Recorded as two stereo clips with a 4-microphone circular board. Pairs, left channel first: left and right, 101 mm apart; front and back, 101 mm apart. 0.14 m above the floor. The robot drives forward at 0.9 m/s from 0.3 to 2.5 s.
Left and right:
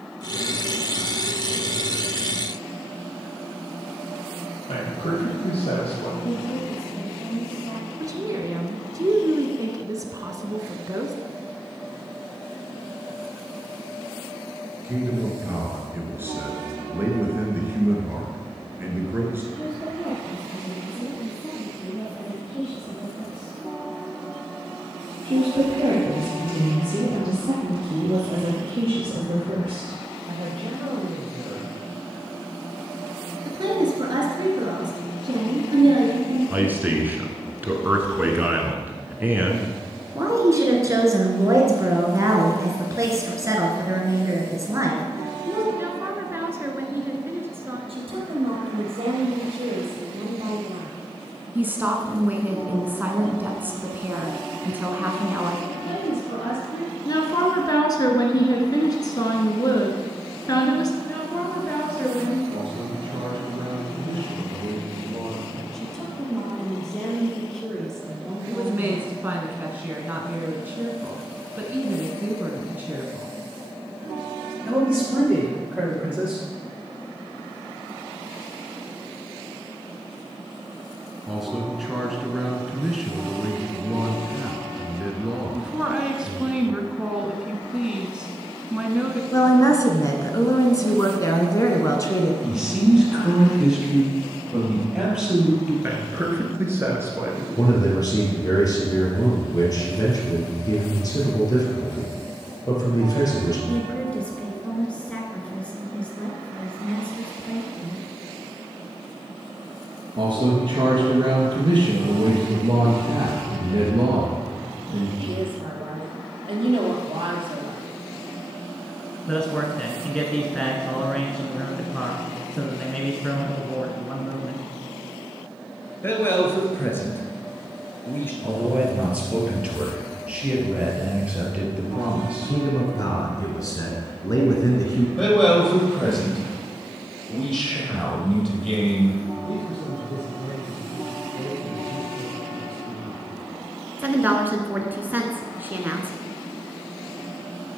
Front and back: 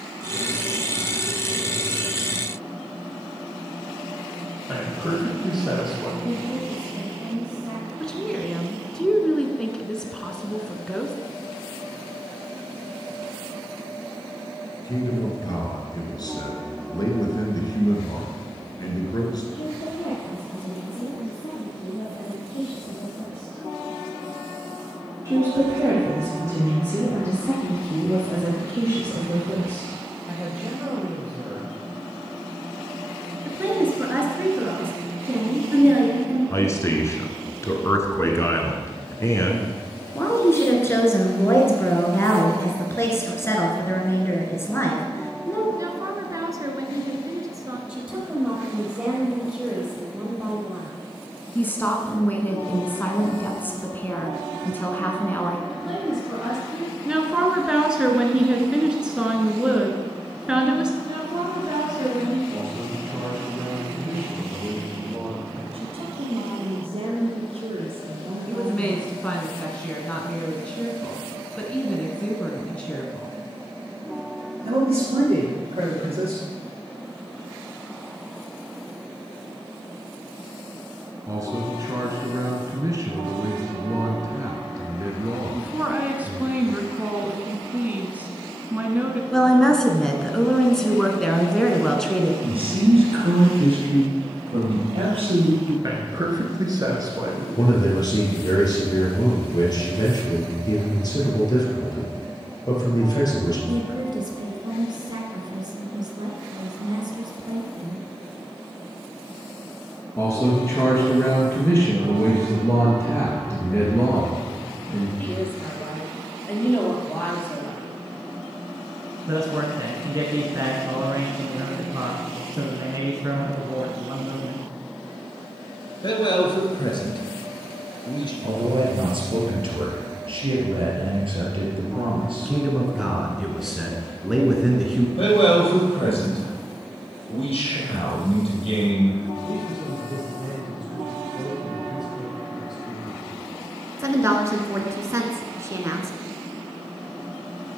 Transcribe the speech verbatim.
I am perfectly satisfied. But Miriam, do you really think it is possible for ghosts? Kingdom of God, it was said, lay within the human heart, and the greatest. He was prepared for this contingency, and the second key was as efficacious as the first. I have generally observed. The plan is for us three girls, Jenny, Amelia, and Ice Station to Earthquake Island, and why he should have chosen Lloydsboro Valley as the place to settle for the remainder of his life. Look, now Farmer Bowser, when he had finished his thoughts, he took them off and examined them curiously one by one. He stopped and waited in the silent depths of the pear until half an hour. Now Farmer Bowser, when he had finished sawing the wood, found it was now Farmer Bowser when he also in charge of ground conditions. He took them on and examined them curiously. He was amazed to find the cashier not merely cheerful, but even exuberantly cheerful. That would be splendid, cried the princess. Also, he charged around commission with a length of one half and mid-long. Before I explain, recall, if you please, my note. Well, I must admit, the Ullerans who work there are very well treated. He sees current history from absolutely and perfectly satisfied. One of them received a very severe wound, which eventually gave him considerable difficulty, but from the effects of which he proved his faithfulness, sacrifice, and his love for his master's plaything. Also, he charged around commission on the wages of lawn calf and Ned Long. And kids are right, and you know what wives are like. Let us work then, and get these bags all arranged in the room of the car, so that they may be thrown overboard in one movement. Farewell for the present. Which, although I had not spoken to her, she had read and accepted the promise. The kingdom of God, it was said, lay within the human. Farewell for the present. We shall meet again. Seven dollars and forty-two cents, she announced.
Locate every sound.
4.7 s a man speaking: 90° left, 4.5 m
6.2 s a woman speaking: 100° left, 4.5 m
8.0 s a woman speaking: 75° right, 1.3 m
14.8 s a man speaking: 30° right, 2.5 m
19.5 s a woman speaking: 15° left, 4 m
25.2 s a woman speaking: 125° right, 2.5 m
30.3 s a man speaking: 105° right, 2.5 m
33.5 s a woman speaking: 115° right, 2.5 m
36.5 s a man speaking: 35° right, 1.5 m
40.1 s a woman speaking: 50° right, 2 m
45.8 s a woman speaking: 145° right, 1.5 m
47.9 s a woman speaking: 105° right, 4.5 m
51.5 s a woman speaking: 45° right, 1.5 m
55.7 s a woman speaking: 90° left, 5 m
57.0 s a woman speaking: 105° left, 1.4 m
61.0 s a woman speaking: 150° left, 2 m
62.5 s a man speaking: 115° right, 3.5 m
65.7 s a woman speaking: 175° left, 3 m
68.5 s a woman speaking: 60° right, 1.3 m
74.6 s a man speaking: 165° right, 6 m
81.3 s a man speaking: 175° right, 1.5 m
85.5 s a woman speaking: 150° right, 1.3 m
89.3 s a woman speaking: 80° left, 1.5 m
92.4 s a man speaking: 170° right, 3.5 m
95.8 s a man speaking: 145° right, 2.5 m
97.6 s a man speaking: 45° left, 3 m
103.7 s a woman speaking: 165° left, 1.8 m
110.2 s a man speaking: 70° right, 2.5 m
115.2 s a woman speaking: 70° right, 2.5 m
119.3 s a man speaking: 165° left, 1.4 m
126.0 s a man speaking: 25° left, 2 m
128.4 s a man speaking: 165° right, 3 m
132.4 s a man speaking: 95° left, 1.8 m
135.2 s a man speaking: 10° left, 4 m
139.4 s a man speaking: 95° left, 4.5 m
144.0 s a woman speaking: 145° right, 1.4 m